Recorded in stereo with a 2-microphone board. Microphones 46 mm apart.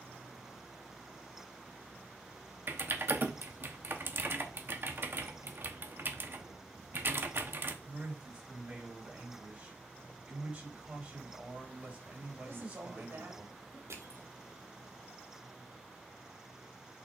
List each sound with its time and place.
2.7 s typing on a keyboard: 50° right (ahead or behind), 1.0 m
7.8 s a man speaking: 35° right (ahead or behind), 5.5 m
12.4 s a woman speaking: 55° right (ahead or behind), 2.5 m
13.9 s crushing: 80° right, 1.8 m